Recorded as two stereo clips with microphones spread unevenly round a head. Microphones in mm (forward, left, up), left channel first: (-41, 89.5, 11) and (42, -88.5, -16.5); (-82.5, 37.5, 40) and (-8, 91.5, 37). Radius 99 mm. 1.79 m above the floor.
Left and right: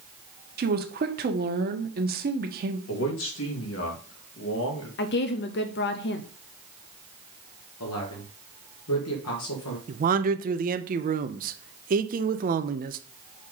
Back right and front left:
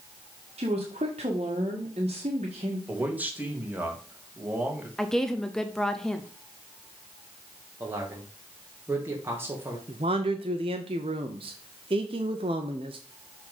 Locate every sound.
0.6 s a woman speaking: 20° right, 1.3 m
2.9 s a man speaking: 110° left, 2.5 m
5.0 s a woman speaking: 130° left, 0.7 m
7.8 s a man speaking: 100° left, 1.8 m
9.9 s a man speaking: 15° right, 0.7 m